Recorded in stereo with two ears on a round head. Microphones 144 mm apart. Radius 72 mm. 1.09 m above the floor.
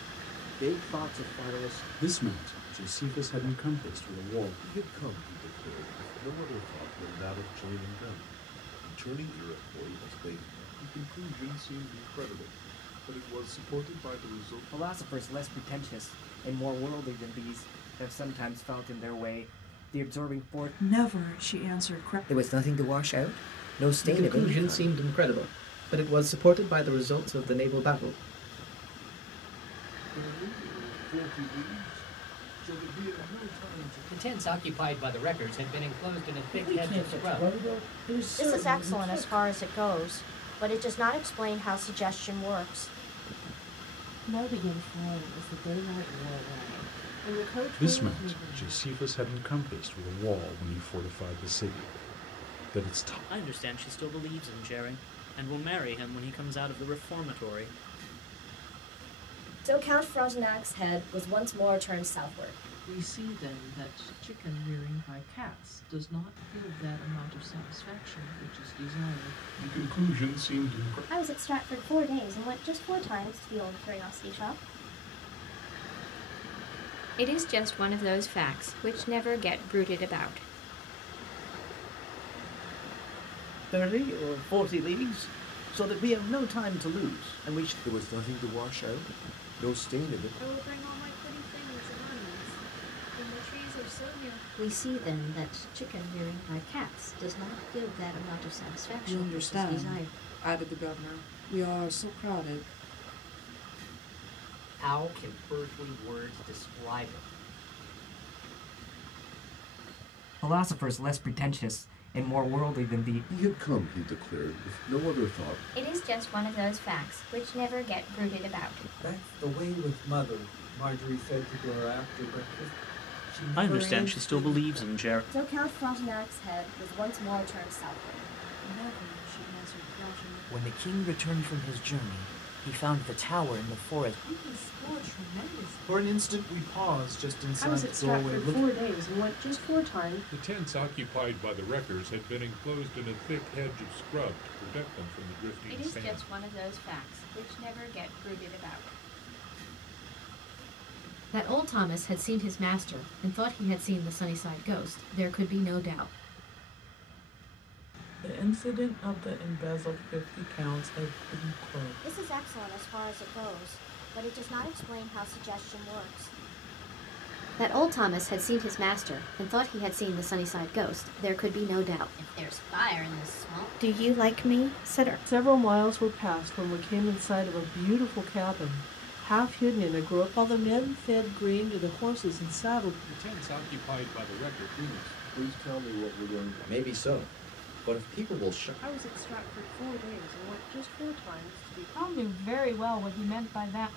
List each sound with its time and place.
0.6 s a man speaking: 20° right (ahead or behind), 0.5 m; by 1.9 s 45° left (ahead or behind), 0.9 m
2.0 s a man speaking: 20° left (ahead or behind), 1.0 m
4.6 s a man speaking: 55° left (ahead or behind), 1.4 m
10.8 s a man speaking: 25° right (ahead or behind), 1.0 m
14.7 s a man speaking: 20° left (ahead or behind), 0.7 m
20.8 s a woman speaking: 65° left (ahead or behind), 1.0 m
22.3 s a man speaking: 45° left (ahead or behind), 0.6 m
24.0 s a man speaking: 65° right (ahead or behind), 0.7 m
30.1 s a man speaking: 50° right (ahead or behind), 0.7 m
34.1 s a man speaking: 40° left (ahead or behind), 1.3 m
36.5 s a man speaking: 35° right (ahead or behind), 0.8 m
38.4 s a woman speaking: 5° left (ahead or behind), 0.7 m
44.3 s a woman speaking: 20° left (ahead or behind), 1.0 m
47.8 s a man speaking: 5° left (ahead or behind), 0.6 m
53.3 s a man speaking: 50° left (ahead or behind), 0.5 m
59.6 s a woman speaking: 40° right (ahead or behind), 1.1 m
62.9 s a woman speaking: 5° left (ahead or behind), 1.7 m
69.6 s a man speaking: 35° left (ahead or behind), 1.7 m
71.1 s a woman speaking: 5° left (ahead or behind), 1.6 m
77.2 s a woman speaking: 50° left (ahead or behind), 0.6 m
83.7 s a man speaking: 10° left (ahead or behind), 0.8 m
87.8 s a man speaking: 30° left (ahead or behind), 0.6 m
90.4 s a woman speaking: 55° left (ahead or behind), 1.0 m
94.6 s a woman speaking: 5° left (ahead or behind), 1.8 m
99.1 s a woman speaking: 50° left (ahead or behind), 1.2 m
104.8 s a man speaking: 5° left (ahead or behind), 1.8 m
110.4 s a man speaking: centre (ahead or behind), 0.8 m
113.3 s a man speaking: 55° left (ahead or behind), 1.3 m
115.8 s a woman speaking: 15° left (ahead or behind), 1.8 m
119.0 s a man speaking: 40° left (ahead or behind), 1.5 m
123.6 s a man speaking: 5° left (ahead or behind), 0.7 m
125.3 s a woman speaking: 5° right (ahead or behind), 1.5 m
128.7 s a woman speaking: 50° left (ahead or behind), 1.5 m
130.5 s a man speaking: 10° left (ahead or behind), 0.5 m
134.2 s a woman speaking: 30° left (ahead or behind), 1.7 m
135.9 s a man speaking: 25° right (ahead or behind), 1.0 m
137.6 s a woman speaking: 15° left (ahead or behind), 1.5 m
140.3 s a man speaking: 45° right (ahead or behind), 0.5 m
145.7 s a woman speaking: 5° left (ahead or behind), 1.6 m
151.3 s a woman speaking: 55° right (ahead or behind), 1.2 m
158.2 s a woman speaking: 5° right (ahead or behind), 1.2 m
162.0 s a woman speaking: 25° right (ahead or behind), 0.7 m
167.6 s a woman speaking: 20° right (ahead or behind), 0.6 m
172.2 s a woman speaking: 10° left (ahead or behind), 1.7 m
173.8 s a woman speaking: 45° left (ahead or behind), 0.5 m
175.3 s a woman speaking: 10° right (ahead or behind), 0.7 m
180.4 s a woman speaking: 35° left (ahead or behind), 0.9 m
183.1 s a man speaking: 40° left (ahead or behind), 0.6 m
184.8 s a man speaking: 25° left (ahead or behind), 1.2 m
186.7 s a man speaking: 50° right (ahead or behind), 0.9 m
188.8 s a woman speaking: 10° right (ahead or behind), 0.9 m
191.9 s a woman speaking: centre (ahead or behind), 0.8 m